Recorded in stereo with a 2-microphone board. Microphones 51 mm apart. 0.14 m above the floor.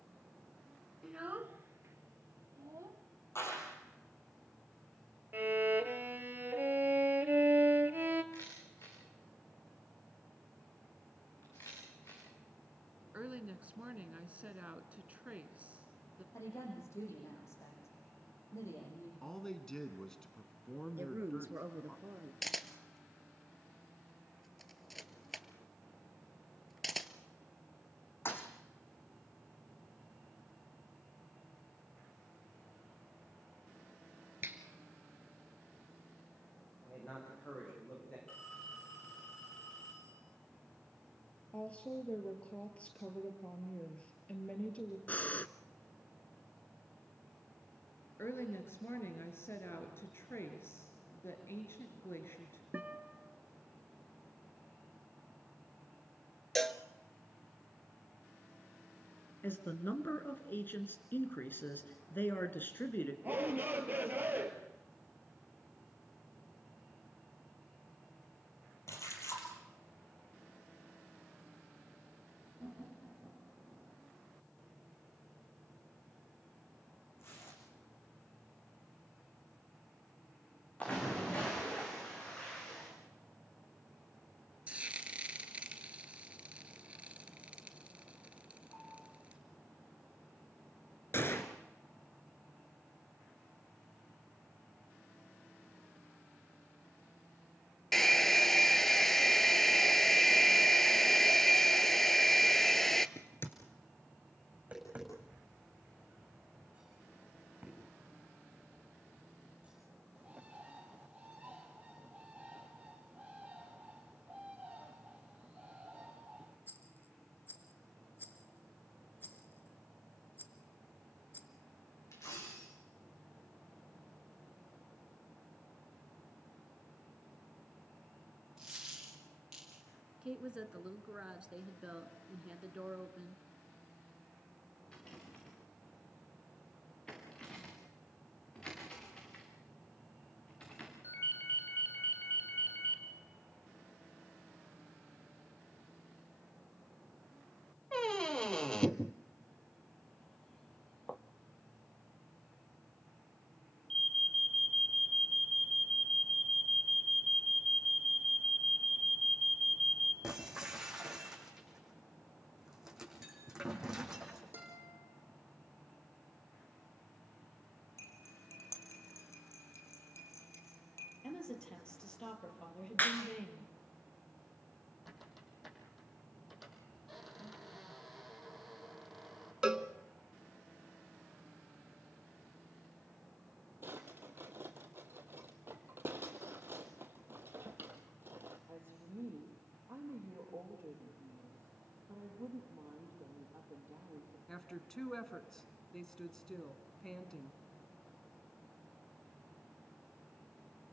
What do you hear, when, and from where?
1.0 s a child speaking: 10° right (ahead or behind), 0.6 m; by 3.0 s 75° right (ahead or behind), 2.5 m
3.4 s a clap: 60° left (ahead or behind), 3.5 m
5.3 s a violin: 40° right (ahead or behind), 1.0 m
8.3 s a camera shutter: 65° left (ahead or behind), 9.5 m
13.1 s a woman speaking: 30° right (ahead or behind), 1.3 m
16.3 s a woman speaking: 65° left (ahead or behind), 7.5 m
19.2 s a man speaking: 10° left (ahead or behind), 1.4 m
21.0 s a woman speaking: 50° right (ahead or behind), 1.7 m
22.4 s a camera shutter: 5° left (ahead or behind), 1.0 m
28.2 s a thud: 50° left (ahead or behind), 2.0 m
34.4 s a finger snap: 45° right (ahead or behind), 1.8 m
36.8 s a man speaking: 20° left (ahead or behind), 9 m
38.3 s a phone ringing: 15° left (ahead or behind), 6.5 m
41.5 s a woman speaking: 25° left (ahead or behind), 2.5 m
45.1 s breathing: 35° left (ahead or behind), 0.7 m
48.2 s a woman speaking: 55° left (ahead or behind), 2.5 m
52.7 s a guitar: 30° right (ahead or behind), 1.3 m
56.5 s a cowbell: 10° left (ahead or behind), 0.9 m
59.4 s a man speaking: 40° left (ahead or behind), 1.9 m
63.2 s a shout: 35° right (ahead or behind), 3 m
68.9 s a splash: 65° left (ahead or behind), 4.5 m
72.6 s laughter: 10° left (ahead or behind), 7.5 m
77.2 s tearing paper: 55° left (ahead or behind), 5 m
80.8 s a splash: 25° left (ahead or behind), 8 m
84.7 s frying: 25° right (ahead or behind), 1.5 m
88.7 s a bell: 40° left (ahead or behind), 8.5 m
91.1 s a gunshot: 50° left (ahead or behind), 2.0 m
97.9 s a hair dryer: 5° left (ahead or behind), 0.6 m
103.2 s a crack: 50° left (ahead or behind), 2 m
104.5 s tapping: 25° right (ahead or behind), 8 m
110.2 s a bird: 20° right (ahead or behind), 4.5 m
116.7 s a rattle: 40° left (ahead or behind), 0.8 m
122.1 s a dropped coin: 70° left (ahead or behind), 8 m
128.6 s a dropped coin: 10° right (ahead or behind), 8 m
130.2 s a woman speaking: 20° right (ahead or behind), 1.5 m
134.9 s a rattle: 15° left (ahead or behind), 7 m
141.0 s a ringtone: 65° left (ahead or behind), 2.5 m
147.9 s a squeak: 15° left (ahead or behind), 0.6 m
153.9 s an alarm: 10° left (ahead or behind), 1.0 m
160.2 s breaking glass: 10° right (ahead or behind), 5 m
164.5 s a guitar: 40° right (ahead or behind), 5.5 m
168.0 s cutlery clinking: 65° left (ahead or behind), 2.5 m
171.2 s a woman speaking: 15° left (ahead or behind), 4 m
173.0 s a clap: 35° left (ahead or behind), 1.7 m
175.1 s a squeak: centre (ahead or behind), 4 m
179.6 s a cowbell: 15° right (ahead or behind), 1.0 m
183.8 s a drawer: 45° right (ahead or behind), 1.6 m
188.7 s a woman speaking: 40° right (ahead or behind), 4.5 m
194.5 s a woman speaking: 10° left (ahead or behind), 1.3 m